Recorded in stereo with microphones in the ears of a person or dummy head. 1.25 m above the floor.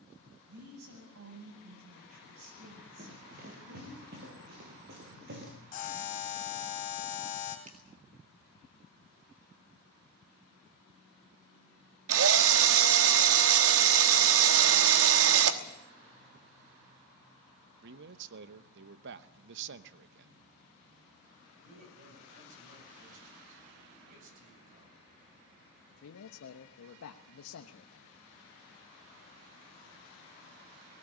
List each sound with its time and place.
0.5 s a woman speaking: 70° right (ahead or behind), 8 m
3.0 s running footsteps: 50° right (ahead or behind), 7 m; by 5.6 s 65° right (ahead or behind), 6 m
5.7 s a buzzer: 45° left (ahead or behind), 3 m
7.7 s a finger snap: 35° right (ahead or behind), 2.5 m
12.1 s a drill: 70° right (ahead or behind), 1.3 m
17.8 s a man speaking: 70° right (ahead or behind), 1.0 m
21.6 s a man speaking: 45° right (ahead or behind), 8 m
25.9 s a man speaking: 85° left, 1.1 m